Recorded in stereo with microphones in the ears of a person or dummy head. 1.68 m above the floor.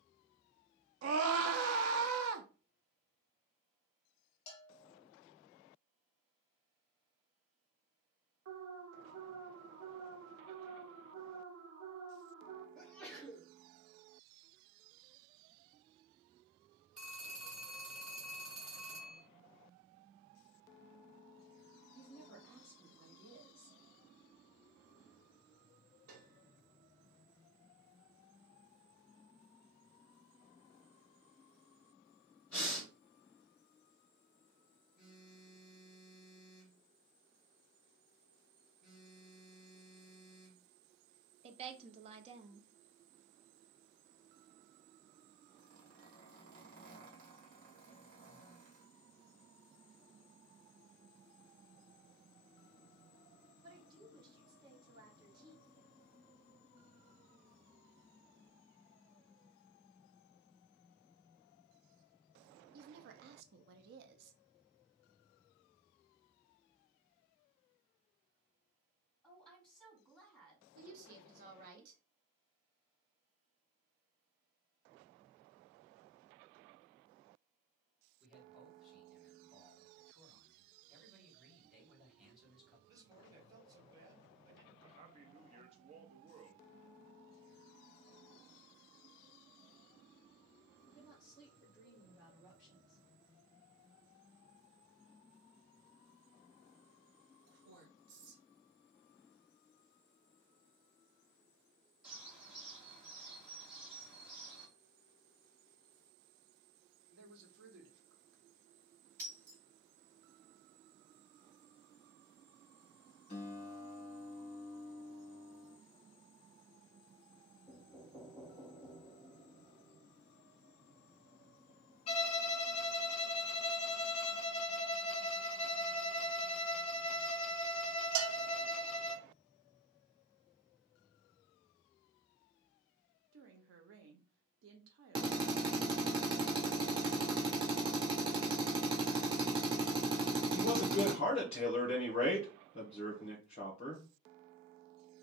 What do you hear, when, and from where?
1.0 s a scream: 85° right, 0.6 m
4.5 s a bell: 35° left (ahead or behind), 1.4 m
8.4 s an alarm: 65° right (ahead or behind), 0.8 m
12.8 s a sneeze: centre (ahead or behind), 1.6 m
17.0 s a phone ringing: 5° right (ahead or behind), 2.5 m
21.9 s a woman speaking: 10° left (ahead or behind), 2.0 m
26.1 s a piano: 60° right (ahead or behind), 1.2 m
32.5 s breathing: centre (ahead or behind), 2 m
35.0 s a phone buzzing: 5° right (ahead or behind), 1.7 m
41.4 s a woman speaking: 40° right (ahead or behind), 0.7 m
45.6 s a zipper: 50° right (ahead or behind), 1.4 m
53.6 s a woman speaking: 30° right (ahead or behind), 1.3 m
62.7 s a woman speaking: 65° right (ahead or behind), 0.6 m
69.2 s a woman speaking: 5° right (ahead or behind), 2.5 m
70.8 s a woman speaking: 55° right (ahead or behind), 1.4 m
78.2 s a man speaking: 5° right (ahead or behind), 2 m
82.9 s a man speaking: 25° right (ahead or behind), 1.5 m
84.8 s a man speaking: 40° right (ahead or behind), 0.9 m
90.8 s a woman speaking: centre (ahead or behind), 1.3 m
97.5 s a woman speaking: 80° right, 1.4 m
102.0 s a bird: 10° right (ahead or behind), 2 m
107.1 s a man speaking: 70° right (ahead or behind), 1.1 m
109.2 s breaking glass: 20° right (ahead or behind), 1.7 m
113.3 s a guitar: 35° left (ahead or behind), 1.8 m
117.7 s knocking: 10° left (ahead or behind), 0.6 m
122.1 s a violin: 30° left (ahead or behind), 0.7 m
128.2 s a bell: 75° right (ahead or behind), 0.9 m
133.3 s a woman speaking: 70° right (ahead or behind), 0.7 m
135.2 s a drill: 20° right (ahead or behind), 0.6 m
140.6 s a man speaking: 30° left (ahead or behind), 1.1 m